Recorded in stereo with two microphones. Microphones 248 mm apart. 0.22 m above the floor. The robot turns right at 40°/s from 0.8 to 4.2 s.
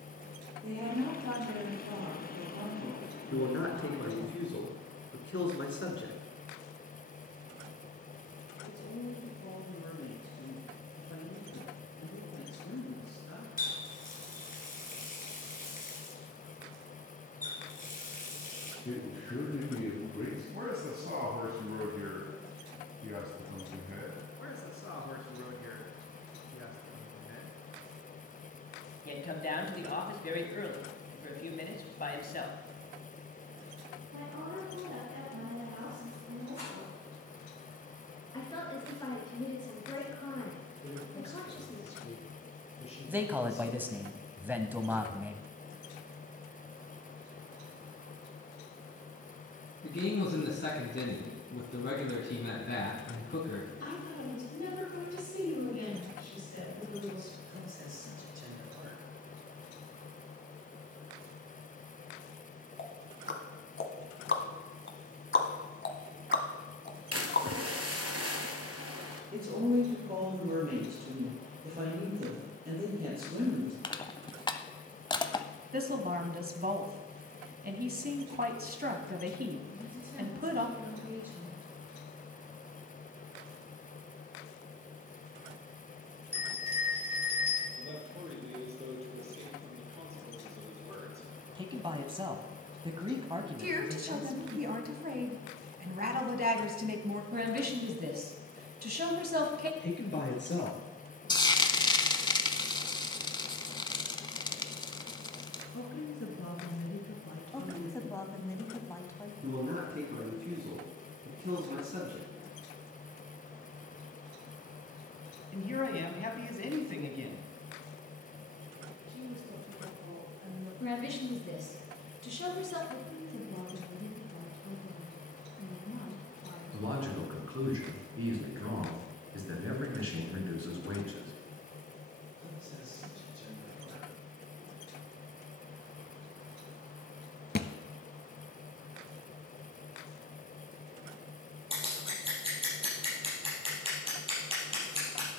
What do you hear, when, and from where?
0.6 s a woman speaking: 150° right, 4.5 m; by 4.3 s 10° right, 4.5 m
3.3 s a man speaking: 85° left, 2.5 m; by 6.2 s 125° left, 2.5 m
8.6 s a woman speaking: 65° left (ahead or behind), 2.5 m
13.6 s a running tap: 35° left (ahead or behind), 2.0 m
18.9 s a man speaking: 30° left (ahead or behind), 4.5 m
20.5 s a man speaking: 40° right (ahead or behind), 1.7 m
24.4 s a man speaking: 60° left (ahead or behind), 3 m
29.1 s a man speaking: 35° left (ahead or behind), 1.6 m
34.1 s a woman speaking: 75° right (ahead or behind), 5.5 m
36.5 s a rattle: 25° left (ahead or behind), 4.5 m
38.3 s a woman speaking: 15° left (ahead or behind), 4 m
40.8 s a man speaking: 25° left (ahead or behind), 4 m
43.1 s a man speaking: 5° right (ahead or behind), 1.0 m
49.8 s a man speaking: 45° left (ahead or behind), 2 m
53.8 s a woman speaking: 75° left (ahead or behind), 4.5 m
57.5 s a man speaking: 55° right (ahead or behind), 4 m
62.8 s ticking: 45° left (ahead or behind), 1.1 m
67.1 s a splash: 70° right (ahead or behind), 1.3 m
69.3 s a woman speaking: 35° right (ahead or behind), 5.5 m
73.8 s crushing: 20° left (ahead or behind), 0.7 m
75.7 s a woman speaking: 35° right (ahead or behind), 1.3 m
79.7 s a woman speaking: 10° right (ahead or behind), 3.5 m
86.3 s a bell: 40° right (ahead or behind), 3 m
87.8 s a man speaking: 25° right (ahead or behind), 4.5 m
91.5 s a man speaking: 20° right (ahead or behind), 1.3 m
93.6 s a woman speaking: 35° right (ahead or behind), 1.4 m
97.3 s a woman speaking: 35° right (ahead or behind), 1.4 m
99.8 s a man speaking: 45° left (ahead or behind), 3 m
101.3 s frying: 20° left (ahead or behind), 0.6 m
105.7 s a woman speaking: 65° left (ahead or behind), 3 m
107.5 s a woman speaking: 10° left (ahead or behind), 1.3 m
109.4 s a man speaking: 35° right (ahead or behind), 2.5 m
115.5 s a man speaking: 35° left (ahead or behind), 1.5 m
119.1 s a woman speaking: 70° right (ahead or behind), 4.5 m
120.8 s a woman speaking: 50° left (ahead or behind), 2 m
122.9 s a woman speaking: 35° left (ahead or behind), 1.8 m
126.7 s a man speaking: 60° right (ahead or behind), 3 m
132.4 s a man speaking: 30° right (ahead or behind), 5.5 m
137.6 s a thud: 40° left (ahead or behind), 0.7 m
141.7 s scissors: 20° right (ahead or behind), 4 m